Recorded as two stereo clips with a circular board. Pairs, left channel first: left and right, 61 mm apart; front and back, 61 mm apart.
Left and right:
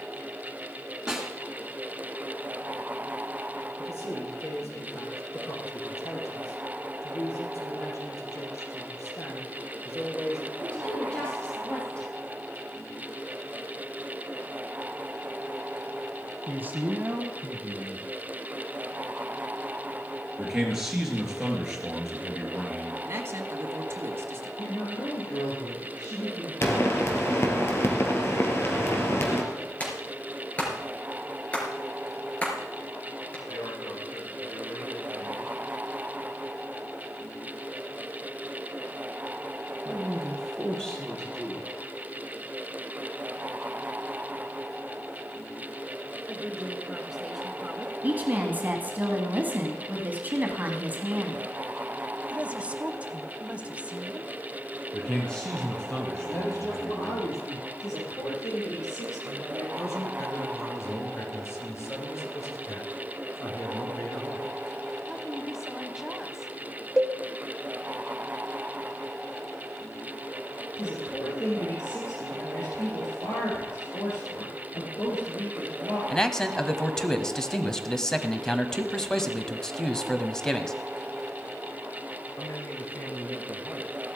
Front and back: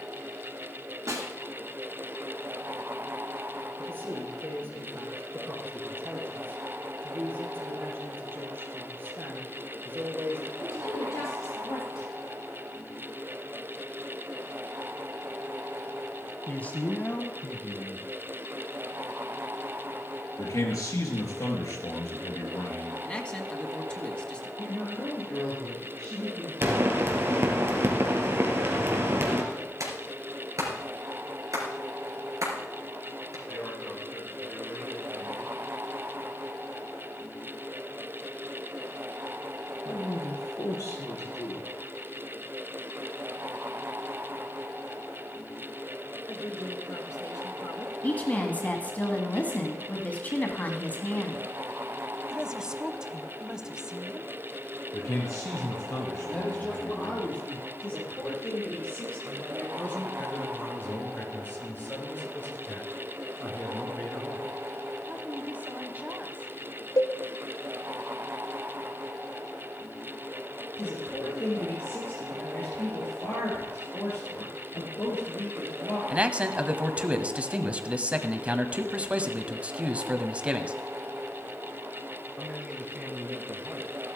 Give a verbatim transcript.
The scene begins with the property inheritance. To use it to imagine to judge to understand is always just right. You see now? There came a season of thunderstorms and heavy rain. An accent a little twist. In her early girlhood, she had been Each man sat still and listened, with his chin upon his hand. Professor spoke to him. You must have seen it. There came a season of thunderstorms. That is just what I was thinking. His poor thing in the sixties. I wasn't having on his own pregnancy and suddenly supposed to cat. I had no way at all. How can you be so unjust? His poor thing in the sixties. There's people far past forceful and both weak as well. An accent of the fortuitous distinguished for this second encounter too persuasively to excuse further misgivings.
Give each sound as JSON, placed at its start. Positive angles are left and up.
{"t": 1.1, "sound": "a snare drum", "azimuth_deg": -170, "distance_m": 3.0}
{"t": 3.8, "sound": "a man speaking", "azimuth_deg": 130, "distance_m": 5.0}
{"t": 10.6, "sound": "a woman speaking", "azimuth_deg": 20, "distance_m": 7.5}
{"t": 16.5, "sound": "a man speaking", "azimuth_deg": -50, "distance_m": 1.3}
{"t": 20.4, "sound": "a man speaking", "azimuth_deg": -10, "distance_m": 3.5}
{"t": 23.0, "sound": "a man speaking", "azimuth_deg": -65, "distance_m": 1.4}
{"t": 24.6, "sound": "a woman speaking", "azimuth_deg": 65, "distance_m": 6.5}
{"t": 26.6, "sound": "a pop", "azimuth_deg": 135, "distance_m": 2.5}
{"t": 29.8, "sound": "a clap", "azimuth_deg": 155, "distance_m": 4.0}
{"t": 33.5, "sound": "a man speaking", "azimuth_deg": 70, "distance_m": 10.0}
{"t": 39.9, "sound": "a man speaking", "azimuth_deg": 10, "distance_m": 5.0}
{"t": 46.3, "sound": "a woman speaking", "azimuth_deg": -10, "distance_m": 3.0}
{"t": 48.0, "sound": "a woman speaking", "azimuth_deg": -50, "distance_m": 1.9}
{"t": 52.3, "sound": "a woman speaking", "azimuth_deg": -120, "distance_m": 1.0}
{"t": 54.9, "sound": "a man speaking", "azimuth_deg": 15, "distance_m": 2.5}
{"t": 56.2, "sound": "a man speaking", "azimuth_deg": 60, "distance_m": 5.0}
{"t": 57.8, "sound": "a woman speaking", "azimuth_deg": 65, "distance_m": 6.0}
{"t": 59.8, "sound": "a man speaking", "azimuth_deg": 55, "distance_m": 3.5}
{"t": 65.1, "sound": "a woman speaking", "azimuth_deg": -170, "distance_m": 1.4}
{"t": 67.0, "sound": "a cowbell", "azimuth_deg": -5, "distance_m": 2.0}
{"t": 70.8, "sound": "a woman speaking", "azimuth_deg": 50, "distance_m": 4.5}
{"t": 76.1, "sound": "a man speaking", "azimuth_deg": 155, "distance_m": 1.0}
{"t": 82.4, "sound": "a man speaking", "azimuth_deg": 115, "distance_m": 2.0}